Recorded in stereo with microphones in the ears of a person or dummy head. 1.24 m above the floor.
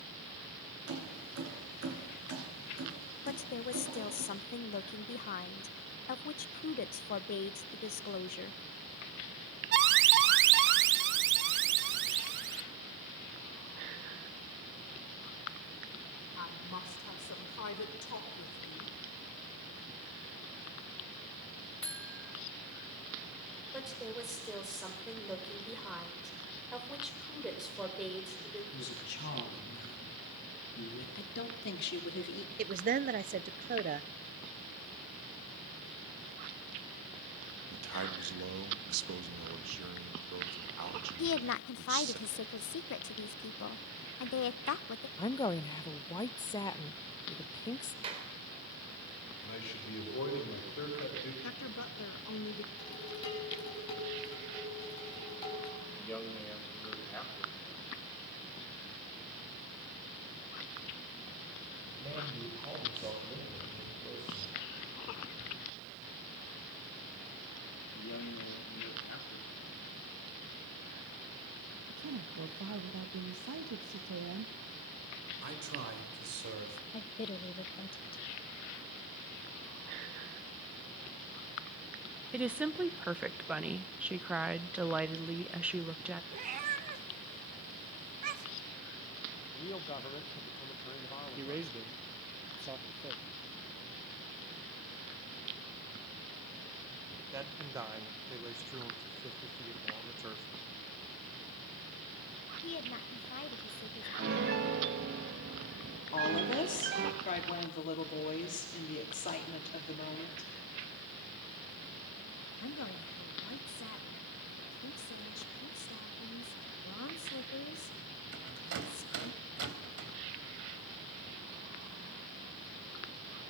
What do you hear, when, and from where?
0.9 s keys jangling: 65° right (ahead or behind), 9.5 m; by 4.2 s 80° right, 10.5 m
3.2 s a woman speaking: 45° left (ahead or behind), 0.6 m
9.7 s an alarm: 60° right (ahead or behind), 1.1 m
16.4 s a woman speaking: 80° left, 3.5 m
21.8 s a buzzer: 5° left (ahead or behind), 1.5 m
23.7 s a woman speaking: 5° right (ahead or behind), 4.5 m
28.7 s a woman speaking: 55° left (ahead or behind), 8 m
31.1 s a woman speaking: 60° left (ahead or behind), 3 m
32.6 s a woman speaking: 40° right (ahead or behind), 0.7 m
37.7 s a man speaking: 80° right, 1.6 m
41.2 s a woman speaking: 65° left (ahead or behind), 0.6 m
45.2 s a woman speaking: 25° left (ahead or behind), 0.5 m
48.0 s a clap: 30° right (ahead or behind), 4.5 m
49.4 s a man speaking: 65° left (ahead or behind), 7 m
51.4 s a woman speaking: 70° left (ahead or behind), 1.6 m
52.8 s dishes clattering: 30° left (ahead or behind), 5.5 m
55.9 s a man speaking: 10° left (ahead or behind), 4.5 m
62.0 s a man speaking: 20° right (ahead or behind), 7.5 m
68.0 s a man speaking: 70° left (ahead or behind), 2.5 m
71.9 s a woman speaking: 80° right, 1.3 m
75.4 s a man speaking: 65° right (ahead or behind), 5 m
76.9 s a woman speaking: 30° left (ahead or behind), 0.6 m
82.3 s a woman speaking: 10° right (ahead or behind), 0.6 m
86.3 s a cat meowing: 40° right (ahead or behind), 1.0 m
89.5 s a man speaking: 25° left (ahead or behind), 1.2 m
91.4 s a man speaking: 15° right (ahead or behind), 0.7 m
97.3 s a man speaking: 15° right (ahead or behind), 1.4 m
102.6 s a woman speaking: 40° left (ahead or behind), 1.4 m
104.2 s a piano: 60° right (ahead or behind), 1.9 m
106.1 s a woman speaking: 40° left (ahead or behind), 3.5 m
112.6 s a woman speaking: 75° left (ahead or behind), 2 m
118.3 s a rattle: 70° right (ahead or behind), 3 m